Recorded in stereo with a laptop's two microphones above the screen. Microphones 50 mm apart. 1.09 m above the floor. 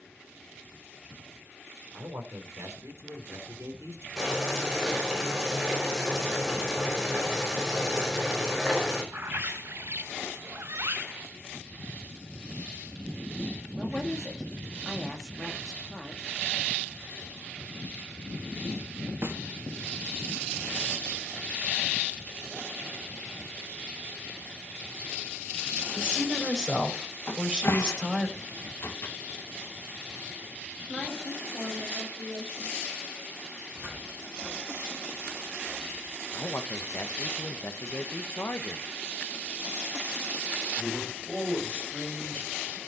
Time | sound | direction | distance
1.9 | a man speaking | 75° right (ahead or behind) | 3.5 m
4.2 | boiling | 10° right (ahead or behind) | 5 m
9.1 | a bird | 60° right (ahead or behind) | 0.7 m
13.8 | a woman speaking | centre (ahead or behind) | 1.9 m
19.2 | a snare drum | 55° right (ahead or behind) | 1.1 m
25.9 | a woman speaking | 15° right (ahead or behind) | 5 m
27.3 | a cupboard door | 55° left (ahead or behind) | 1.3 m
30.8 | a woman speaking | 10° left (ahead or behind) | 5.5 m
33.6 | a cupboard door | 30° right (ahead or behind) | 4.5 m
36.3 | a man speaking | 60° left (ahead or behind) | 1.2 m
40.8 | a man speaking | 20° left (ahead or behind) | 6 m